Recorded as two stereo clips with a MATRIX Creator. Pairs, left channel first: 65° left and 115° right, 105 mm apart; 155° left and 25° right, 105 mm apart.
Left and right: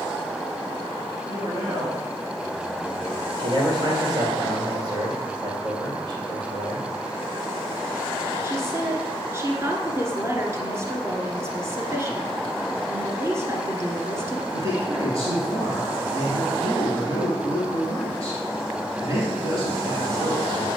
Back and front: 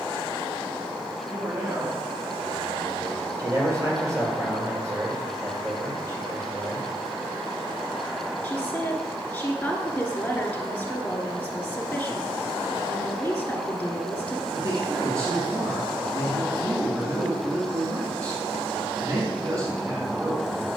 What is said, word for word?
She never know. She never finds herself down in Missouri. That paper that she brings away. She said she thought that his letter to Mister Williams was sufficient, and the least I could do was to think about it so far. They have few but no political rights. And it doesn't have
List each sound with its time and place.
1.3 s a man speaking: 50° right, 2.5 m; by 3.3 s 15° right, 1.8 m
3.4 s a man speaking: 75° right, 2.5 m
8.4 s a woman speaking: 145° right, 1.3 m
14.5 s a man speaking: 65° right, 2.5 m